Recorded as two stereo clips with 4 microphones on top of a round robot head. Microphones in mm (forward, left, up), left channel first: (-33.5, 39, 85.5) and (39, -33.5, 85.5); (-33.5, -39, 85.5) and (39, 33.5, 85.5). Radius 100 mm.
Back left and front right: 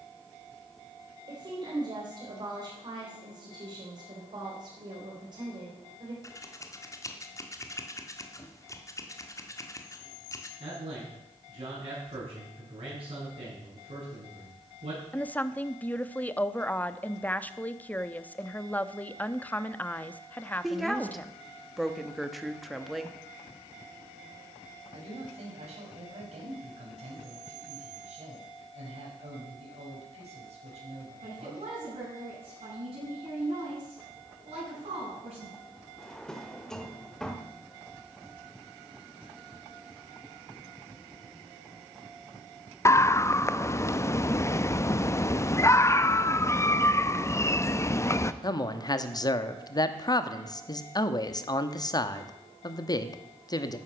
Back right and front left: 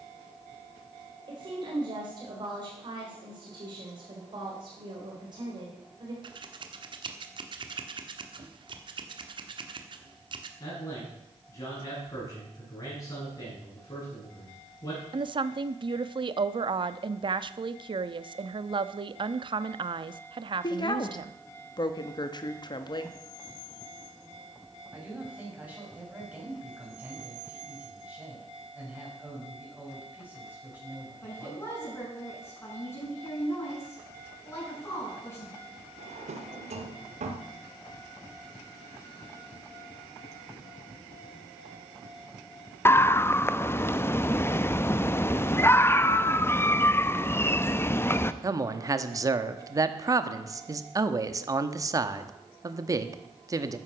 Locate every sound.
1.3 s a woman speaking: straight ahead, 4 m
6.2 s scissors: 80° left, 1.5 m
10.6 s a man speaking: 80° right, 6.5 m
15.1 s a woman speaking: 65° left, 0.8 m
20.6 s a woman speaking: 135° right, 1.3 m
24.9 s a man speaking: 30° right, 5.5 m
31.2 s a woman speaking: 70° right, 6.5 m
36.0 s a drawer: 50° left, 1.3 m
42.9 s a scream: 175° left, 0.6 m
48.4 s a man speaking: 95° left, 1.1 m